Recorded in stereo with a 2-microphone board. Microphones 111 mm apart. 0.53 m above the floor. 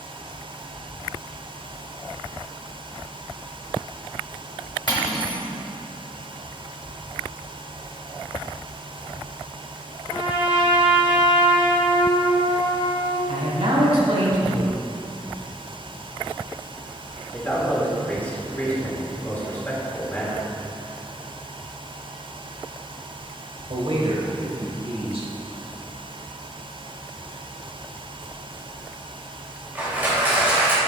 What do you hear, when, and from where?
4.9 s cutlery clinking: 40° left (ahead or behind), 1.2 m
10.1 s a trumpet: 50° left (ahead or behind), 1.4 m
13.3 s a man speaking: 65° right (ahead or behind), 1.7 m
17.3 s a man speaking: 15° left (ahead or behind), 1.5 m
23.7 s a man speaking: 60° right (ahead or behind), 1.4 m
29.8 s crushing: 20° right (ahead or behind), 1.9 m